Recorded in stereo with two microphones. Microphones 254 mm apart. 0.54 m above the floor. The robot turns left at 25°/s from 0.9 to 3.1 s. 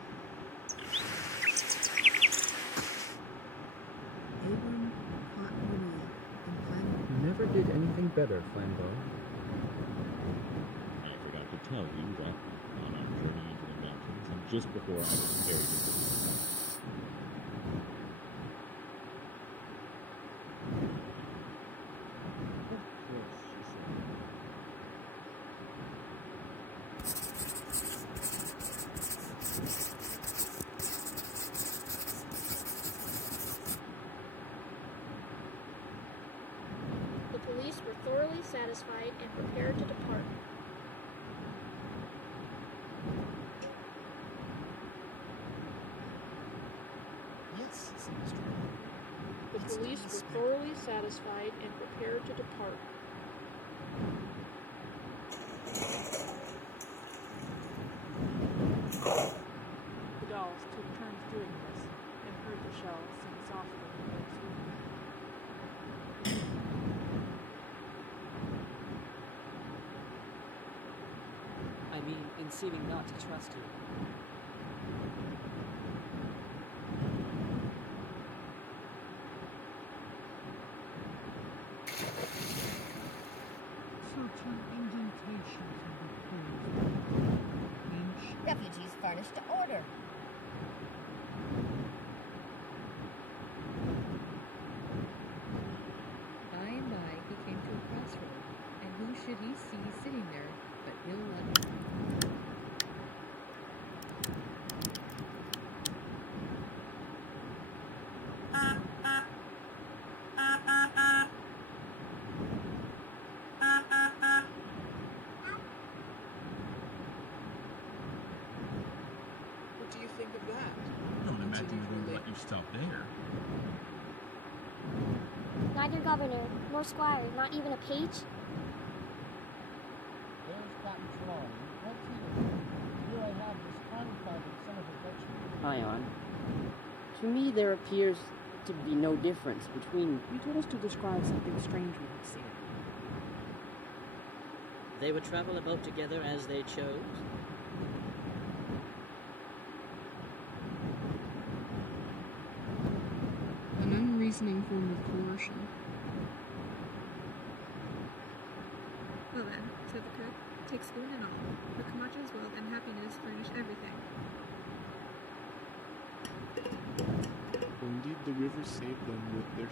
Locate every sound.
0.7 s a bird: 60° right (ahead or behind); by 2.6 s 15° right (ahead or behind)
2.8 s a gunshot: 80° left; by 3.0 s 85° left
4.4 s a woman speaking: 85° left
7.1 s a man speaking: 55° right (ahead or behind)
11.0 s a man speaking: 25° right (ahead or behind)
15.0 s a hiss: 75° left (ahead or behind)
22.7 s a man speaking: 65° right (ahead or behind)
27.0 s writing: 10° left (ahead or behind)
37.3 s a woman speaking: 40° left (ahead or behind)
43.6 s a cowbell: 70° right (ahead or behind)
47.5 s a man speaking: 65° left (ahead or behind)
49.5 s a woman speaking: 35° left (ahead or behind)
55.3 s cutlery clinking: 10° left (ahead or behind)
60.2 s a woman speaking: centre (ahead or behind)
66.2 s a gunshot: 50° left (ahead or behind)
71.9 s a man speaking: 20° right (ahead or behind)
81.9 s a splash: 40° left (ahead or behind)
84.0 s a man speaking: 75° left (ahead or behind)
88.5 s a woman speaking: 30° left (ahead or behind)
96.5 s a woman speaking: 40° left (ahead or behind)
101.5 s a crack: 70° left (ahead or behind)
108.5 s a car horn: 80° left
115.4 s a child speaking: 60° right (ahead or behind)
119.8 s a woman speaking: 35° left (ahead or behind)
121.2 s a man speaking: 70° left (ahead or behind)
125.7 s a woman speaking: 20° left (ahead or behind)
130.5 s a man speaking: 25° right (ahead or behind)
135.6 s a man speaking: 15° left (ahead or behind)
140.3 s a woman speaking: 5° left (ahead or behind)
144.9 s a man speaking: 45° right (ahead or behind)
153.8 s a woman speaking: 40° left (ahead or behind)
159.3 s a woman speaking: 45° right (ahead or behind)
166.2 s dishes clattering: 65° left (ahead or behind)
167.8 s a man speaking: centre (ahead or behind)